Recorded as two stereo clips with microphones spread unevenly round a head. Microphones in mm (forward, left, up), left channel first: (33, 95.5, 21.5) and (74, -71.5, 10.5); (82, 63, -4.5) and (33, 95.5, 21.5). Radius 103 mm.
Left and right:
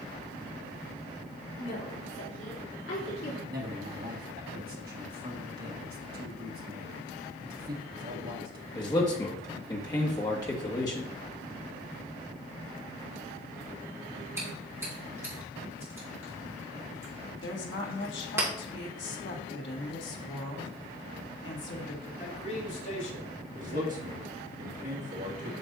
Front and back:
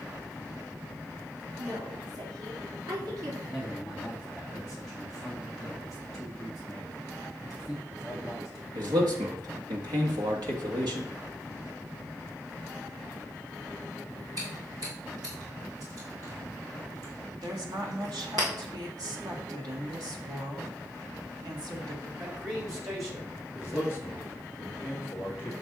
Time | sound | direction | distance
1.6 | a woman speaking | 135° left | 3 m
3.5 | a man speaking | 120° right | 1.7 m
8.8 | a man speaking | 175° left | 1.5 m
14.4 | chewing | 155° right | 1.9 m
17.4 | a woman speaking | 140° left | 1.9 m
22.2 | a man speaking | 125° left | 3.5 m
23.5 | a man speaking | 125° right | 2 m